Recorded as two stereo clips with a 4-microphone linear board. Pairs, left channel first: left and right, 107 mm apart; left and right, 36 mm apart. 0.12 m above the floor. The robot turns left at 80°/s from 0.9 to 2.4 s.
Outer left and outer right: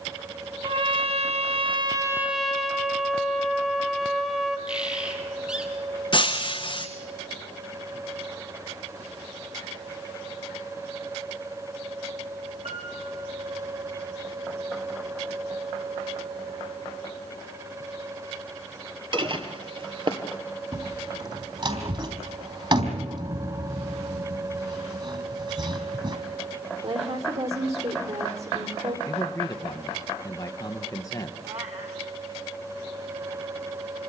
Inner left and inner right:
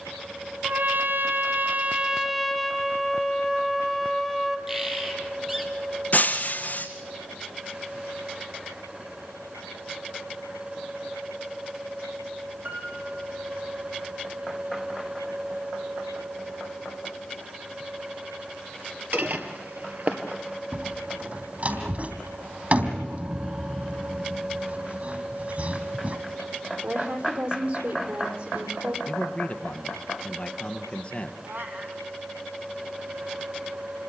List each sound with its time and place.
0.6 s a trumpet: 55° right, 1.3 m; by 4.6 s 175° right, 1.3 m
4.7 s a bird: 10° right (ahead or behind), 3 m
6.1 s breaking glass: 45° left (ahead or behind), 1.6 m
12.7 s a piano: 65° right (ahead or behind), 5.5 m
19.1 s dishes clattering: 50° right (ahead or behind), 1.8 m
20.7 s a door slam: 45° right (ahead or behind), 3 m
26.8 s a woman speaking: 60° right (ahead or behind), 3.5 m
29.1 s a man speaking: 30° left (ahead or behind), 2 m
31.4 s a cat meowing: 75° right (ahead or behind), 2.5 m